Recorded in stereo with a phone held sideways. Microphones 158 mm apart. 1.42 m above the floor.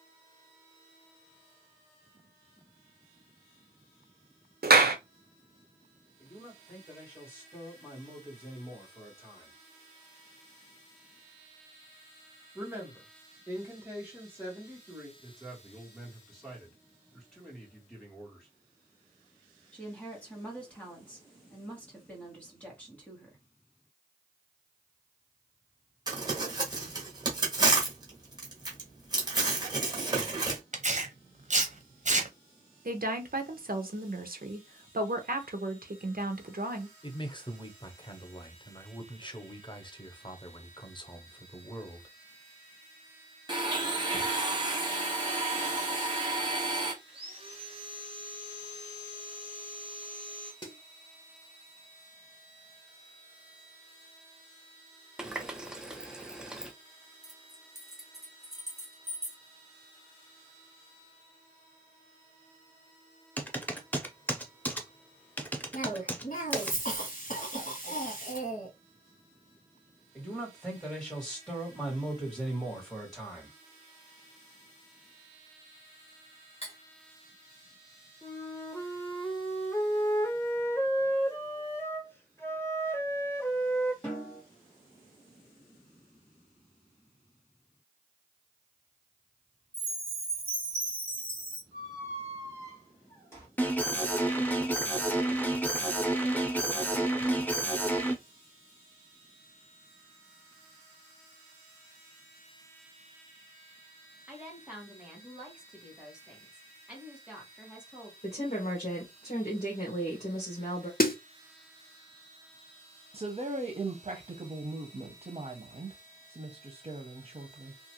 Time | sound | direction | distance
4.6 | a clap | 75° right (ahead or behind) | 0.5 m
6.2 | a man speaking | 10° left (ahead or behind) | 1.8 m
12.6 | a woman speaking | 10° right (ahead or behind) | 1.3 m
15.2 | a man speaking | 5° left (ahead or behind) | 1.7 m
19.7 | a woman speaking | 10° left (ahead or behind) | 1.5 m
26.1 | crumpling | 25° right (ahead or behind) | 1.2 m
30.7 | tearing paper | 50° right (ahead or behind) | 0.6 m
32.9 | a woman speaking | 65° right (ahead or behind) | 0.7 m
37.0 | a man speaking | 30° left (ahead or behind) | 0.7 m
43.5 | a blender | 30° right (ahead or behind) | 0.9 m
47.1 | sawing | 35° right (ahead or behind) | 0.7 m
50.6 | a snare drum | 25° left (ahead or behind) | 0.8 m
55.2 | a running tap | 5° right (ahead or behind) | 0.5 m
57.2 | keys jangling | centre (ahead or behind) | 1.3 m
63.4 | typing on a keyboard | 10° left (ahead or behind) | 0.6 m
65.7 | a cough | 55° left (ahead or behind) | 1.5 m
70.2 | a man speaking | centre (ahead or behind) | 2 m
76.6 | cutlery clinking | 40° left (ahead or behind) | 1.8 m
78.2 | a flute | 15° left (ahead or behind) | 0.7 m
84.0 | a snare drum | 10° left (ahead or behind) | 1.7 m
89.7 | a chime | 30° left (ahead or behind) | 2 m
91.7 | a squeak | 15° left (ahead or behind) | 1.8 m
93.6 | an alarm | 10° left (ahead or behind) | 0.5 m
104.3 | a woman speaking | 5° right (ahead or behind) | 1.3 m
108.2 | a woman speaking | 50° left (ahead or behind) | 1.1 m
111.0 | a snare drum | 65° left (ahead or behind) | 0.6 m
113.1 | a woman speaking | 40° right (ahead or behind) | 0.7 m